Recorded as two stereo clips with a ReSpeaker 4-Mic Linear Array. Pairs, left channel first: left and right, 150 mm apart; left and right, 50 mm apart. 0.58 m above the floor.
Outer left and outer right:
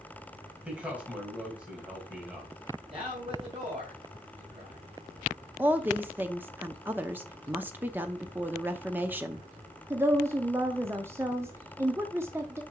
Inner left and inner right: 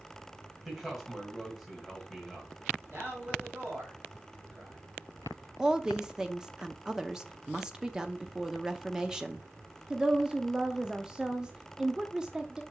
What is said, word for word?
Pick off my rugs and help me up. Down with the door, he cried. All these things and others must be done before the Reformation. To those who love as ourselves, in what respect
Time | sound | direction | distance
0.7 | a man speaking | 10° right (ahead or behind) | 3 m
2.9 | a man speaking | 40° right (ahead or behind) | 3.5 m
5.6 | a woman speaking | 15° right (ahead or behind) | 0.6 m
9.9 | a woman speaking | 15° right (ahead or behind) | 0.7 m